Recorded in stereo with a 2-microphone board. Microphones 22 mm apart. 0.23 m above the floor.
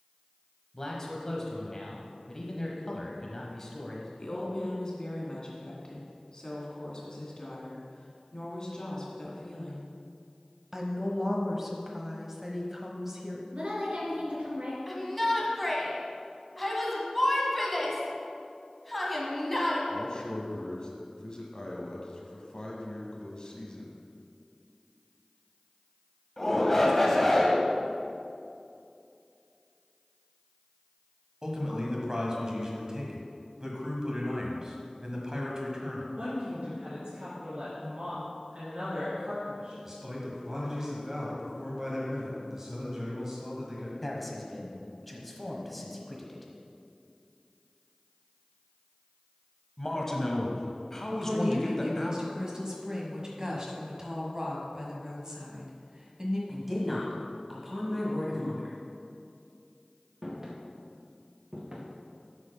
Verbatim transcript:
Blacks were close to him now, but even their color could not restore it. The old man was very much affected. So, of course, was his daughter, nor was Joss without feeling. I'm no longer surprised that he comes here. But I like everything to come right. I'm not afraid. I was born for this. I am not. Offshore birds visit Iowa to serve a five-year close season. Ultimately, the prize was usually taken. The crew put in irons, and the pirates returned. One kingdom had its capital at Hamath, and another at Carthage. Despite the prodigies of valor performed by their men, the southern generals saw that they could. Paris has been transformed since he quitted it. Martineau, how is one to get that master? A crystal spring which gushed from a tall rock by the roadside, and it did not, upon my word of honor.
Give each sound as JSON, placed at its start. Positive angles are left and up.
{"t": 0.7, "sound": "a man speaking", "side_deg": 20, "distance_m": 1.0}
{"t": 4.2, "sound": "a woman speaking", "side_deg": 35, "distance_m": 2.0}
{"t": 10.7, "sound": "a woman speaking", "side_deg": -20, "distance_m": 1.0}
{"t": 13.5, "sound": "a woman speaking", "side_deg": -65, "distance_m": 2.5}
{"t": 14.9, "sound": "a shout", "side_deg": 5, "distance_m": 1.6}
{"t": 19.9, "sound": "a man speaking", "side_deg": 40, "distance_m": 1.4}
{"t": 26.4, "sound": "a shout", "side_deg": 15, "distance_m": 1.5}
{"t": 31.4, "sound": "a man speaking", "side_deg": -30, "distance_m": 1.5}
{"t": 36.2, "sound": "a woman speaking", "side_deg": -70, "distance_m": 2.5}
{"t": 39.9, "sound": "a man speaking", "side_deg": -25, "distance_m": 1.7}
{"t": 44.0, "sound": "a man speaking", "side_deg": 0, "distance_m": 1.2}
{"t": 49.8, "sound": "a man speaking", "side_deg": 20, "distance_m": 1.0}
{"t": 51.2, "sound": "a woman speaking", "side_deg": -30, "distance_m": 1.4}
{"t": 56.5, "sound": "a woman speaking", "side_deg": -5, "distance_m": 1.3}
{"t": 60.2, "sound": "footsteps", "side_deg": -20, "distance_m": 2.0}